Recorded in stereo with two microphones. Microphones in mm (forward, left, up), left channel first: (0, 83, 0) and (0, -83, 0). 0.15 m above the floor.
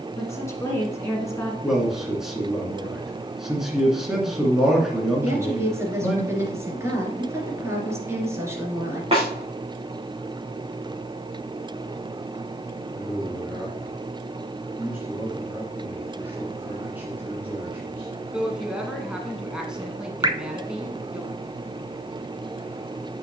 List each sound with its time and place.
0.2 s a woman speaking: 15° left (ahead or behind), 1.8 m
1.6 s a man speaking: 5° right (ahead or behind), 2 m
5.2 s a woman speaking: 15° right (ahead or behind), 2.5 m
9.1 s a snare drum: 35° right (ahead or behind), 3.5 m
12.9 s a man speaking: 10° right (ahead or behind), 1.9 m
18.3 s a woman speaking: 5° right (ahead or behind), 1.3 m
20.2 s dripping: 25° right (ahead or behind), 0.5 m